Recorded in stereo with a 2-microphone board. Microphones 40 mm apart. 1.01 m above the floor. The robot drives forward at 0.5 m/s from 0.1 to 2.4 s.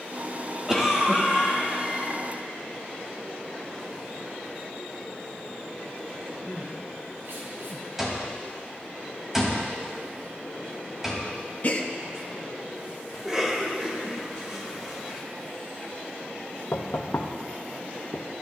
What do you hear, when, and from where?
0.7 s a cough: 15° right (ahead or behind), 2.5 m; by 2.1 s 10° right (ahead or behind), 3.5 m
6.5 s crying: 75° right (ahead or behind), 2.5 m
8.0 s an alarm clock: 15° right (ahead or behind), 4 m
11.6 s a gasp: 45° left (ahead or behind), 1.2 m
13.1 s a cough: 10° right (ahead or behind), 3.5 m
16.7 s knocking: 75° left (ahead or behind), 1.0 m